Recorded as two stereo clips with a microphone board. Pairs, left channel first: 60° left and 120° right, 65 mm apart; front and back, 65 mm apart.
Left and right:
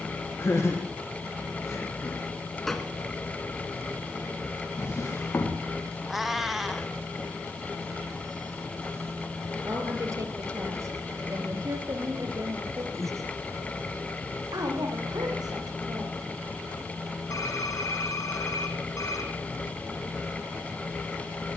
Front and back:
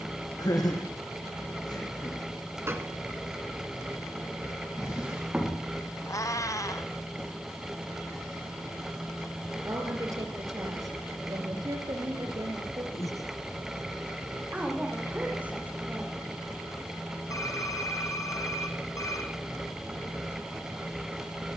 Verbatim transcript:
I'll undertake the task, then you'll hear from me again at fifty. I'll never heard of such a thing.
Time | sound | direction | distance
0.4 | laughter | 10° left | 9 m
2.7 | a gunshot | 145° left | 2.5 m
4.8 | a drawer | 105° left | 6.5 m
6.1 | a cat meowing | 35° right | 1.2 m
9.7 | a woman speaking | 155° right | 4.5 m
12.9 | breathing | 25° right | 2.5 m
14.5 | a woman speaking | 110° right | 9.5 m
17.3 | typing on a keyboard | 30° left | 3.5 m